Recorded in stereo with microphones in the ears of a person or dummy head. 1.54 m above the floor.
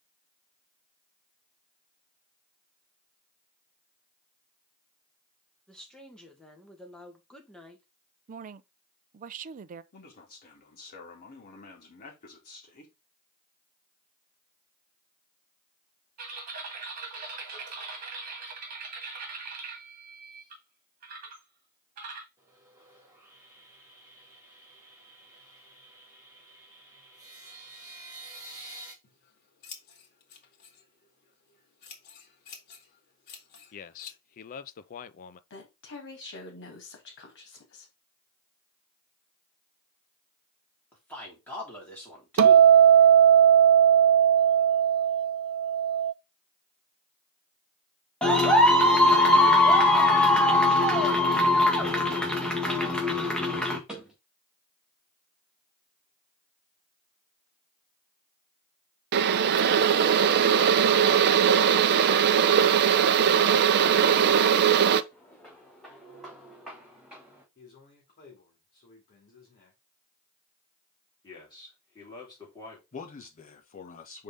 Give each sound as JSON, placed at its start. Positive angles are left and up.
{"t": 5.7, "sound": "a woman speaking", "side_deg": 0, "distance_m": 1.5}
{"t": 8.3, "sound": "a woman speaking", "side_deg": -40, "distance_m": 0.5}
{"t": 9.9, "sound": "a man speaking", "side_deg": 45, "distance_m": 2.5}
{"t": 16.2, "sound": "typing on a keyboard", "side_deg": -45, "distance_m": 1.7}
{"t": 22.4, "sound": "sawing", "side_deg": -20, "distance_m": 2.5}
{"t": 29.0, "sound": "scissors", "side_deg": 60, "distance_m": 1.9}
{"t": 33.7, "sound": "a man speaking", "side_deg": 50, "distance_m": 0.7}
{"t": 35.5, "sound": "a woman speaking", "side_deg": 60, "distance_m": 2.5}
{"t": 40.9, "sound": "a man speaking", "side_deg": 10, "distance_m": 3.0}
{"t": 42.4, "sound": "a guitar", "side_deg": -75, "distance_m": 0.6}
{"t": 48.2, "sound": "a clap", "side_deg": 0, "distance_m": 1.7}
{"t": 53.9, "sound": "a thud", "side_deg": -10, "distance_m": 1.7}
{"t": 59.1, "sound": "boiling", "side_deg": -55, "distance_m": 0.6}
{"t": 65.1, "sound": "footsteps", "side_deg": 10, "distance_m": 3.5}
{"t": 67.5, "sound": "a man speaking", "side_deg": 40, "distance_m": 3.0}
{"t": 71.2, "sound": "a man speaking", "side_deg": 20, "distance_m": 3.5}
{"t": 72.9, "sound": "a man speaking", "side_deg": 35, "distance_m": 1.4}